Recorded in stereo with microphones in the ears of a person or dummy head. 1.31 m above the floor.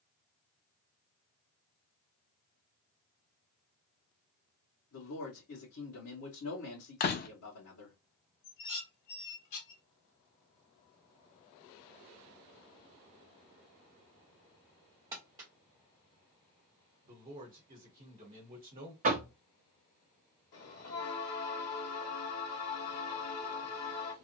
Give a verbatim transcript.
The Lord's is a kingdom in which no man seeks to be above another. The Lord's is a kingdom in which no...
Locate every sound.
4.9 s a man speaking: 70° left (ahead or behind), 1.6 m
7.0 s a door slam: 45° left (ahead or behind), 0.5 m
8.4 s dishes clattering: 60° left (ahead or behind), 2 m
15.1 s crumpling: 15° right (ahead or behind), 1.0 m
17.1 s a man speaking: 40° right (ahead or behind), 1.1 m
19.0 s knocking: 40° right (ahead or behind), 0.6 m
20.5 s a bell: 75° left (ahead or behind), 1.7 m